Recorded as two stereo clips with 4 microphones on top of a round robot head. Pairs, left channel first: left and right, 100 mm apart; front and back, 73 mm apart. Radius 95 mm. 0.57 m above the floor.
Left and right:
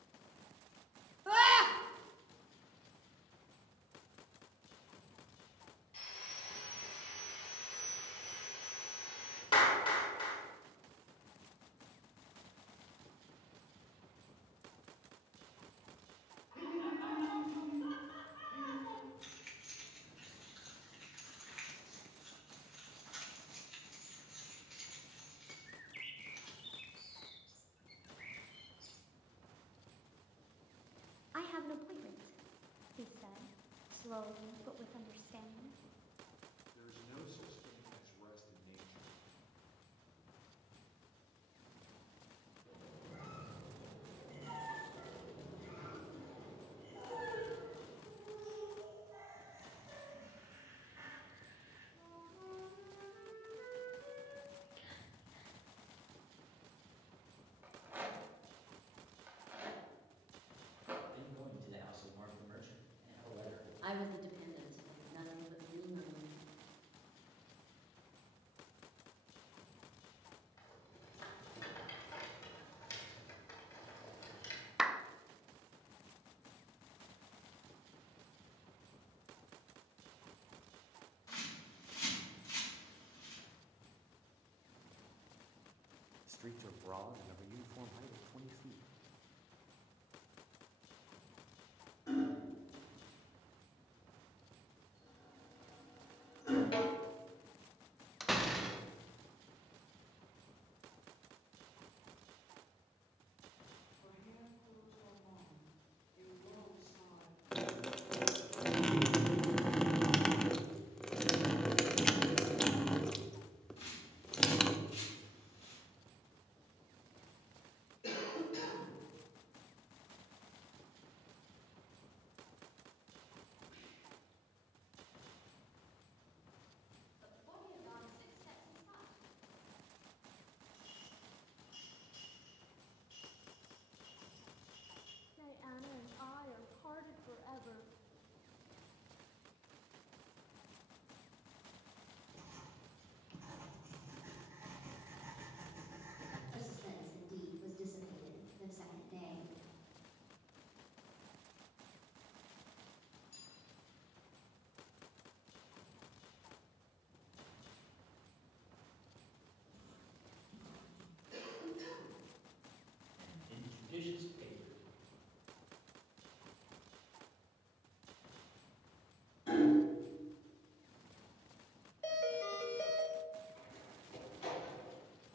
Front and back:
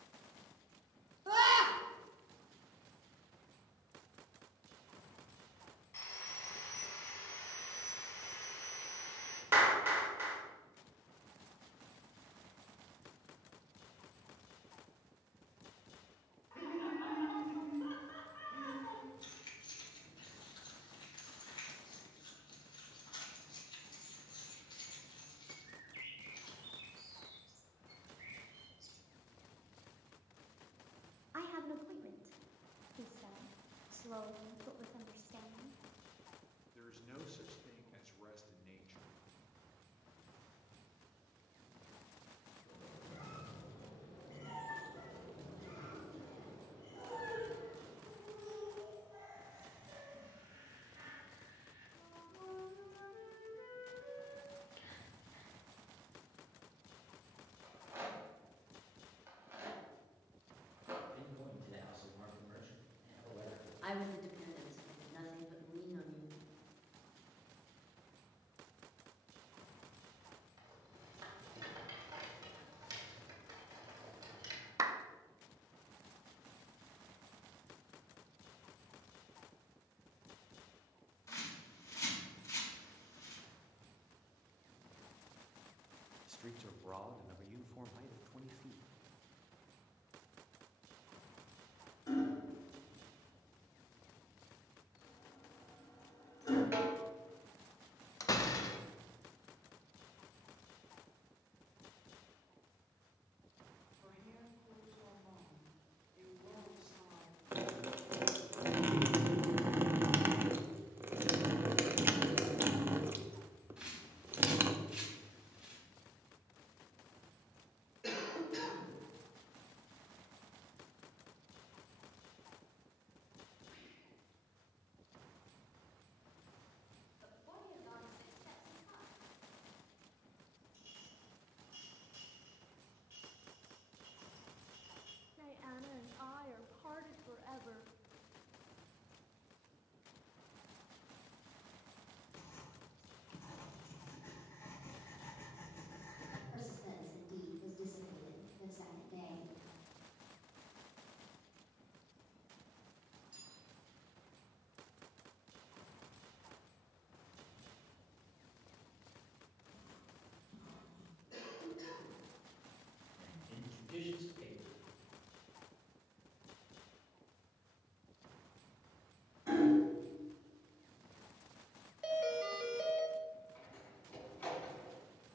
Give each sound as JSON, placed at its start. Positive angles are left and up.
{"t": 1.3, "sound": "a scream", "azimuth_deg": -165, "distance_m": 1.2}
{"t": 5.9, "sound": "sawing", "azimuth_deg": 50, "distance_m": 1.2}
{"t": 9.5, "sound": "a clap", "azimuth_deg": 120, "distance_m": 2.5}
{"t": 16.5, "sound": "laughter", "azimuth_deg": 50, "distance_m": 2.5}
{"t": 19.2, "sound": "keys jangling", "azimuth_deg": -5, "distance_m": 1.3}
{"t": 25.7, "sound": "a bird", "azimuth_deg": 170, "distance_m": 1.3}
{"t": 31.3, "sound": "a woman speaking", "azimuth_deg": -155, "distance_m": 0.8}
{"t": 36.7, "sound": "a man speaking", "azimuth_deg": 80, "distance_m": 1.2}
{"t": 42.6, "sound": "a squeak", "azimuth_deg": 25, "distance_m": 3.0}
{"t": 47.0, "sound": "laughter", "azimuth_deg": -145, "distance_m": 2.5}
{"t": 52.0, "sound": "a flute", "azimuth_deg": 30, "distance_m": 1.6}
{"t": 54.5, "sound": "whispering", "azimuth_deg": 45, "distance_m": 2.5}
{"t": 57.6, "sound": "a rattle", "azimuth_deg": -150, "distance_m": 1.4}
{"t": 61.1, "sound": "a man speaking", "azimuth_deg": -120, "distance_m": 2.5}
{"t": 63.8, "sound": "a woman speaking", "azimuth_deg": -90, "distance_m": 1.5}
{"t": 70.6, "sound": "a rattle", "azimuth_deg": 145, "distance_m": 2.5}
{"t": 74.8, "sound": "a clap", "azimuth_deg": -170, "distance_m": 0.6}
{"t": 81.3, "sound": "a bird", "azimuth_deg": 40, "distance_m": 3.0}
{"t": 86.3, "sound": "a man speaking", "azimuth_deg": -110, "distance_m": 0.6}
{"t": 92.1, "sound": "hammering", "azimuth_deg": 30, "distance_m": 1.5}
{"t": 96.7, "sound": "a snare drum", "azimuth_deg": 120, "distance_m": 2.0}
{"t": 98.2, "sound": "a door slam", "azimuth_deg": 0, "distance_m": 0.8}
{"t": 104.0, "sound": "a woman speaking", "azimuth_deg": 100, "distance_m": 2.5}
{"t": 107.5, "sound": "dripping", "azimuth_deg": 170, "distance_m": 0.6}
{"t": 113.8, "sound": "a bird", "azimuth_deg": 100, "distance_m": 3.0}
{"t": 118.0, "sound": "a cough", "azimuth_deg": 90, "distance_m": 3.0}
{"t": 123.7, "sound": "whispering", "azimuth_deg": -85, "distance_m": 2.5}
{"t": 127.2, "sound": "a woman speaking", "azimuth_deg": 35, "distance_m": 3.0}
{"t": 130.7, "sound": "a clink", "azimuth_deg": 125, "distance_m": 3.5}
{"t": 135.4, "sound": "a woman speaking", "azimuth_deg": 120, "distance_m": 0.7}
{"t": 142.4, "sound": "writing", "azimuth_deg": -35, "distance_m": 1.1}
{"t": 146.5, "sound": "a woman speaking", "azimuth_deg": -5, "distance_m": 3.5}
{"t": 153.3, "sound": "a bell", "azimuth_deg": 105, "distance_m": 3.0}
{"t": 159.7, "sound": "writing", "azimuth_deg": -45, "distance_m": 3.5}
{"t": 161.3, "sound": "a cough", "azimuth_deg": -35, "distance_m": 4.0}
{"t": 163.2, "sound": "a man speaking", "azimuth_deg": -95, "distance_m": 2.5}
{"t": 169.5, "sound": "hammering", "azimuth_deg": 125, "distance_m": 2.5}
{"t": 172.0, "sound": "a doorbell", "azimuth_deg": 115, "distance_m": 1.6}
{"t": 173.6, "sound": "a door slam", "azimuth_deg": 65, "distance_m": 3.5}